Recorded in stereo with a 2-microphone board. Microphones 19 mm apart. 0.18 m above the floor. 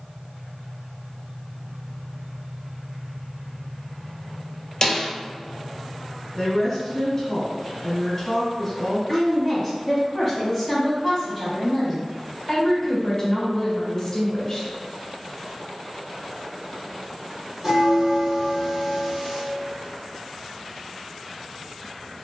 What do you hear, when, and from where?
4.8 s a snare drum: 35° left (ahead or behind), 0.9 m
6.3 s a woman speaking: 20° left (ahead or behind), 1.2 m
9.1 s a woman speaking: centre (ahead or behind), 1.1 m
12.5 s a woman speaking: 25° left (ahead or behind), 1.2 m
17.6 s a bell: 30° right (ahead or behind), 1.0 m